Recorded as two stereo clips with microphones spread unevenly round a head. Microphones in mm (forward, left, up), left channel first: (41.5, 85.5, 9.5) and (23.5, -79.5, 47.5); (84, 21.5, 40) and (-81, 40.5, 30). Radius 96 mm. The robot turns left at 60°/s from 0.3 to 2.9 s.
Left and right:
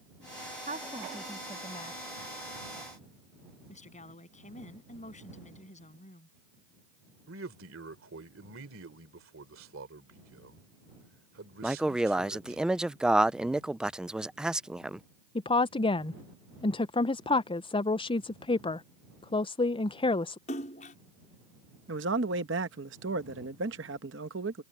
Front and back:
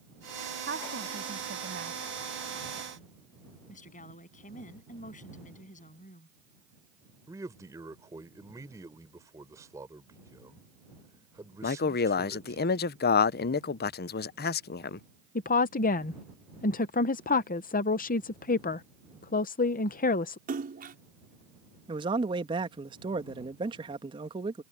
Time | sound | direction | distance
0.7 | a woman speaking | 150° right | ?
3.7 | a woman speaking | 35° left | ?
7.3 | a man speaking | 110° right | ?
11.6 | a man speaking | straight ahead | ?
15.3 | a woman speaking | 30° left | ?
20.5 | a splash | 140° left | ?
21.9 | a man speaking | 125° right | ?